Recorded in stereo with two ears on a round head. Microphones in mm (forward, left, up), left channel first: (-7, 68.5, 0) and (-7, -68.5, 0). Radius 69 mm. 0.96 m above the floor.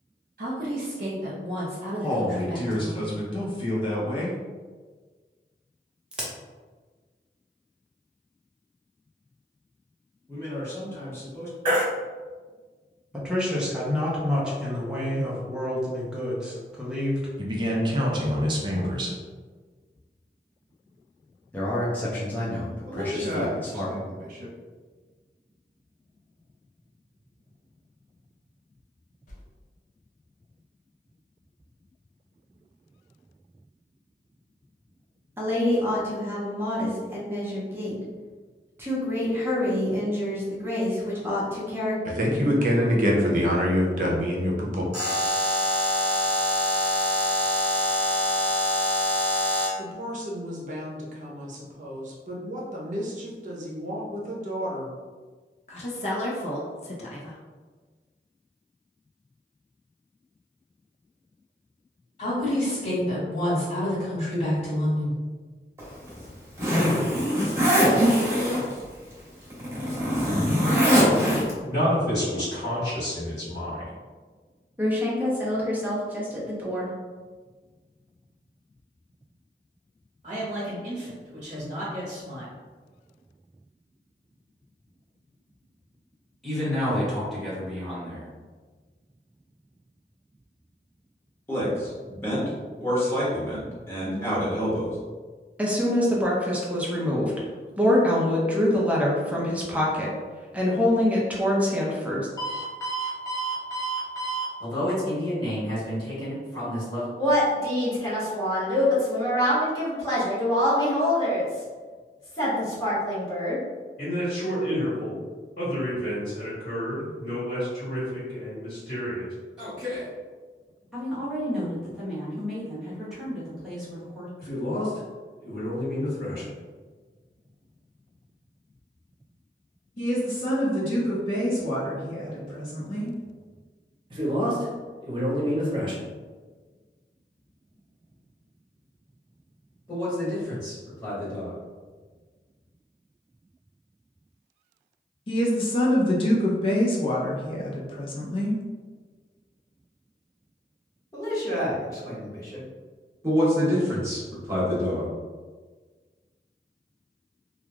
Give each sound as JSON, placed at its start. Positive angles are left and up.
{"t": 0.4, "sound": "a woman speaking", "side_deg": -60, "distance_m": 0.8}
{"t": 2.0, "sound": "a man speaking", "side_deg": 35, "distance_m": 0.8}
{"t": 6.1, "sound": "a crack", "side_deg": -5, "distance_m": 0.5}
{"t": 10.3, "sound": "a man speaking", "side_deg": 20, "distance_m": 1.2}
{"t": 11.7, "sound": "a baby crying", "side_deg": -35, "distance_m": 1.2}
{"t": 13.1, "sound": "a man speaking", "side_deg": -5, "distance_m": 0.6}
{"t": 17.4, "sound": "a man speaking", "side_deg": -30, "distance_m": 0.5}
{"t": 21.5, "sound": "a man speaking", "side_deg": 10, "distance_m": 0.6}
{"t": 22.9, "sound": "a man speaking", "side_deg": -55, "distance_m": 0.8}
{"t": 29.3, "sound": "a whoosh", "side_deg": 60, "distance_m": 0.6}
{"t": 35.4, "sound": "a woman speaking", "side_deg": -15, "distance_m": 0.7}
{"t": 42.0, "sound": "a man speaking", "side_deg": -60, "distance_m": 0.6}
{"t": 44.9, "sound": "a buzzer", "side_deg": -10, "distance_m": 1.6}
{"t": 49.8, "sound": "a woman speaking", "side_deg": -55, "distance_m": 0.6}
{"t": 55.7, "sound": "a woman speaking", "side_deg": 50, "distance_m": 0.6}
{"t": 62.2, "sound": "a woman speaking", "side_deg": 50, "distance_m": 1.8}
{"t": 65.8, "sound": "a zipper", "side_deg": -20, "distance_m": 1.1}
{"t": 71.6, "sound": "a man speaking", "side_deg": 35, "distance_m": 1.4}
{"t": 74.8, "sound": "a woman speaking", "side_deg": -10, "distance_m": 0.8}
{"t": 80.2, "sound": "a man speaking", "side_deg": -35, "distance_m": 0.9}
{"t": 86.4, "sound": "a man speaking", "side_deg": 0, "distance_m": 1.3}
{"t": 91.5, "sound": "a man speaking", "side_deg": 15, "distance_m": 1.1}
{"t": 95.6, "sound": "a woman speaking", "side_deg": -10, "distance_m": 0.6}
{"t": 102.4, "sound": "an alarm clock", "side_deg": 20, "distance_m": 0.6}
{"t": 104.6, "sound": "a man speaking", "side_deg": 30, "distance_m": 1.7}
{"t": 107.2, "sound": "a woman speaking", "side_deg": 25, "distance_m": 1.3}
{"t": 114.0, "sound": "a man speaking", "side_deg": 60, "distance_m": 1.4}
{"t": 119.6, "sound": "a man speaking", "side_deg": -5, "distance_m": 1.5}
{"t": 120.9, "sound": "a woman speaking", "side_deg": 0, "distance_m": 1.0}
{"t": 124.4, "sound": "a man speaking", "side_deg": 65, "distance_m": 1.5}
{"t": 130.0, "sound": "a woman speaking", "side_deg": 50, "distance_m": 0.9}
{"t": 134.1, "sound": "a man speaking", "side_deg": -35, "distance_m": 0.8}
{"t": 139.9, "sound": "a man speaking", "side_deg": 25, "distance_m": 1.5}
{"t": 145.3, "sound": "a woman speaking", "side_deg": 35, "distance_m": 0.6}
{"t": 151.1, "sound": "a man speaking", "side_deg": 25, "distance_m": 1.1}
{"t": 153.2, "sound": "a man speaking", "side_deg": -20, "distance_m": 1.0}